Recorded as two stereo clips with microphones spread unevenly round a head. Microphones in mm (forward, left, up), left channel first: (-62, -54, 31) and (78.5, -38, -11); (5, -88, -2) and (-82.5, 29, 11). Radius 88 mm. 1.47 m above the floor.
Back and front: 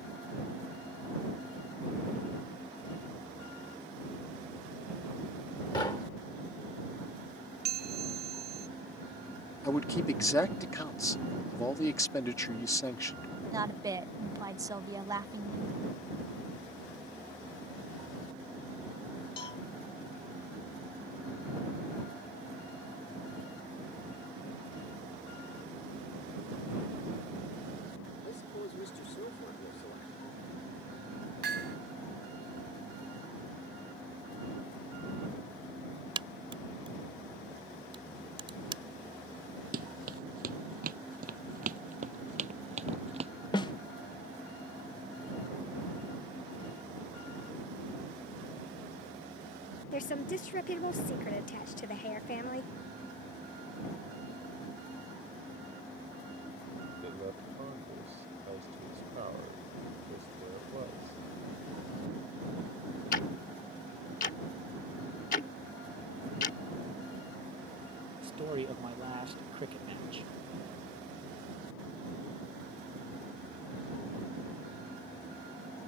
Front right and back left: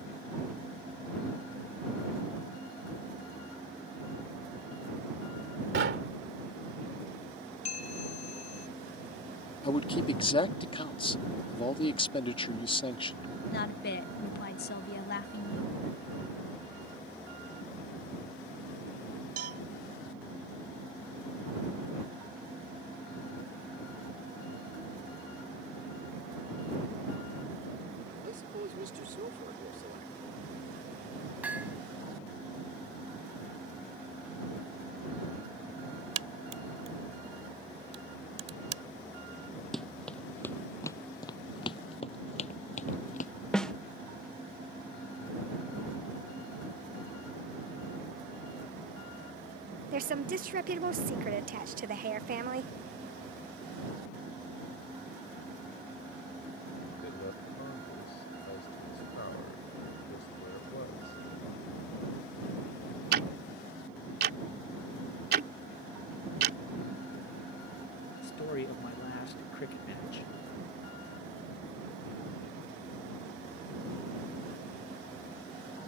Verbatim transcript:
I would keep exact accounts of all the expenditure you sanctioned. Not a bit, replied Sylvia, laughingly. I suppose Mister Silver will select. There's some disreputable secret attached to the Hare family. They left Congress as to his power just where it was. Story of my last cricket match.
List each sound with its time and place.
5.7 s knocking: 120° left
7.7 s a bell: 5° left
9.6 s a man speaking: 105° right
13.5 s a woman speaking: 60° right
19.4 s a cowbell: 135° left
28.2 s a man speaking: 155° left
31.4 s hammering: 45° left
36.1 s a crack: 80° left
39.7 s running footsteps: 40° left; by 43.3 s 40° right
43.5 s a snare drum: 140° right
49.9 s a woman speaking: 150° left
57.0 s a man speaking: 40° right
63.1 s ticking: 140° left
68.2 s a man speaking: 50° right